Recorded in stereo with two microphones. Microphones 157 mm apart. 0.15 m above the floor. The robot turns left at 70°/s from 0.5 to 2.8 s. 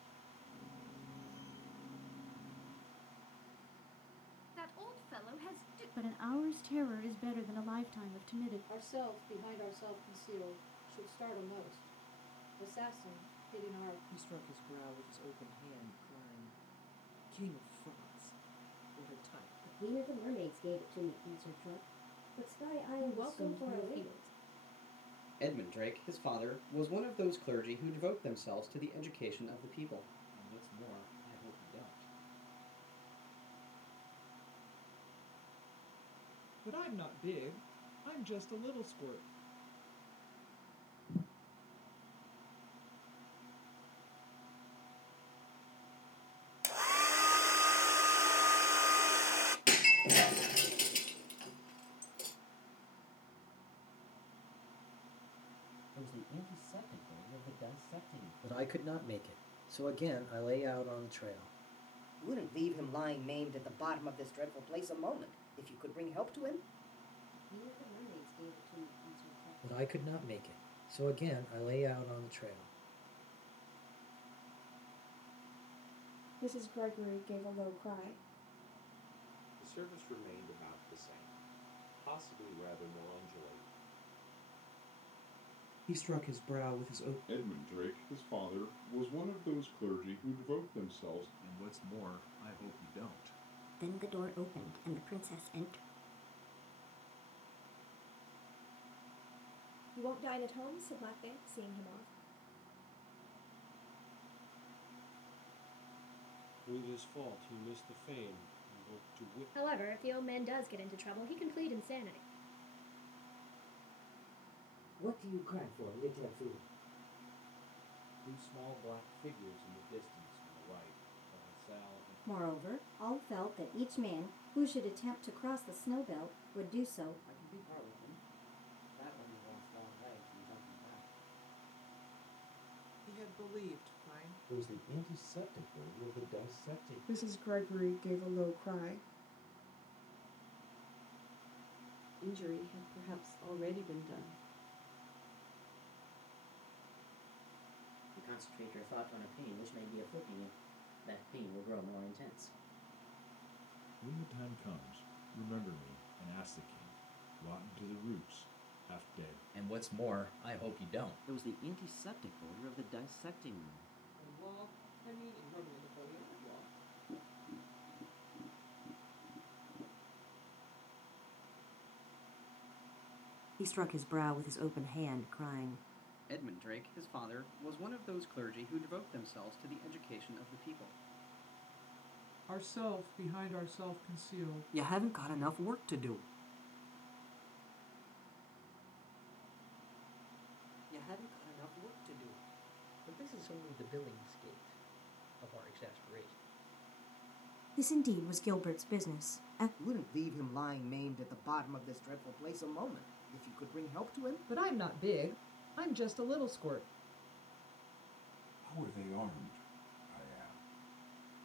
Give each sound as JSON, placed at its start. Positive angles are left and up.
{"t": 4.6, "sound": "a woman speaking", "side_deg": 10, "distance_m": 1.7}
{"t": 6.0, "sound": "a woman speaking", "side_deg": -10, "distance_m": 1.0}
{"t": 8.7, "sound": "a woman speaking", "side_deg": 65, "distance_m": 6.5}
{"t": 14.1, "sound": "a woman speaking", "side_deg": 35, "distance_m": 2.5}
{"t": 19.6, "sound": "a woman speaking", "side_deg": 55, "distance_m": 4.5}
{"t": 23.0, "sound": "a woman speaking", "side_deg": 55, "distance_m": 2.0}
{"t": 25.4, "sound": "a man speaking", "side_deg": 70, "distance_m": 4.0}
{"t": 30.3, "sound": "a man speaking", "side_deg": 65, "distance_m": 3.5}
{"t": 36.6, "sound": "a woman speaking", "side_deg": 45, "distance_m": 1.5}
{"t": 41.1, "sound": "a thud", "side_deg": 60, "distance_m": 2.5}
{"t": 46.6, "sound": "a hair dryer", "side_deg": -20, "distance_m": 1.0}
{"t": 49.7, "sound": "breaking glass", "side_deg": 60, "distance_m": 2.5}
{"t": 56.0, "sound": "a man speaking", "side_deg": 75, "distance_m": 7.5}
{"t": 58.4, "sound": "a man speaking", "side_deg": 20, "distance_m": 2.5}
{"t": 62.2, "sound": "a man speaking", "side_deg": 0, "distance_m": 3.5}
{"t": 67.3, "sound": "a woman speaking", "side_deg": 75, "distance_m": 7.0}
{"t": 69.6, "sound": "a man speaking", "side_deg": 60, "distance_m": 2.0}
{"t": 76.4, "sound": "a woman speaking", "side_deg": 40, "distance_m": 4.5}
{"t": 79.6, "sound": "a man speaking", "side_deg": 60, "distance_m": 6.0}
{"t": 85.9, "sound": "a woman speaking", "side_deg": 60, "distance_m": 3.0}
{"t": 87.3, "sound": "a man speaking", "side_deg": 45, "distance_m": 3.0}
{"t": 91.4, "sound": "a man speaking", "side_deg": 20, "distance_m": 1.2}
{"t": 93.8, "sound": "a woman speaking", "side_deg": -10, "distance_m": 1.4}
{"t": 100.0, "sound": "a woman speaking", "side_deg": 30, "distance_m": 3.5}
{"t": 106.7, "sound": "a man speaking", "side_deg": 45, "distance_m": 3.0}
{"t": 109.5, "sound": "a woman speaking", "side_deg": 60, "distance_m": 2.0}
{"t": 115.0, "sound": "a man speaking", "side_deg": 55, "distance_m": 4.5}
{"t": 118.2, "sound": "a man speaking", "side_deg": 50, "distance_m": 4.0}
{"t": 122.3, "sound": "a woman speaking", "side_deg": 20, "distance_m": 3.0}
{"t": 127.3, "sound": "a man speaking", "side_deg": 65, "distance_m": 7.5}
{"t": 133.1, "sound": "a woman speaking", "side_deg": 0, "distance_m": 2.0}
{"t": 134.5, "sound": "a man speaking", "side_deg": 75, "distance_m": 7.0}
{"t": 137.1, "sound": "a woman speaking", "side_deg": 20, "distance_m": 2.5}
{"t": 142.2, "sound": "a woman speaking", "side_deg": 5, "distance_m": 2.5}
{"t": 148.2, "sound": "a man speaking", "side_deg": 80, "distance_m": 6.5}
{"t": 154.0, "sound": "a man speaking", "side_deg": 45, "distance_m": 1.3}
{"t": 159.5, "sound": "a man speaking", "side_deg": 0, "distance_m": 3.0}
{"t": 161.3, "sound": "a man speaking", "side_deg": 10, "distance_m": 1.2}
{"t": 164.2, "sound": "a man speaking", "side_deg": 55, "distance_m": 5.0}
{"t": 167.1, "sound": "tapping", "side_deg": 35, "distance_m": 3.0}
{"t": 173.6, "sound": "a woman speaking", "side_deg": -15, "distance_m": 1.1}
{"t": 176.3, "sound": "a man speaking", "side_deg": 10, "distance_m": 1.4}
{"t": 182.5, "sound": "a woman speaking", "side_deg": -15, "distance_m": 2.0}
{"t": 184.7, "sound": "a man speaking", "side_deg": -10, "distance_m": 1.0}
{"t": 190.9, "sound": "a man speaking", "side_deg": 10, "distance_m": 3.5}
{"t": 193.1, "sound": "a man speaking", "side_deg": -5, "distance_m": 2.5}
{"t": 197.8, "sound": "a woman speaking", "side_deg": 20, "distance_m": 1.3}
{"t": 199.8, "sound": "a man speaking", "side_deg": 20, "distance_m": 1.5}
{"t": 204.5, "sound": "a woman speaking", "side_deg": -30, "distance_m": 1.2}
{"t": 208.6, "sound": "a man speaking", "side_deg": 80, "distance_m": 7.5}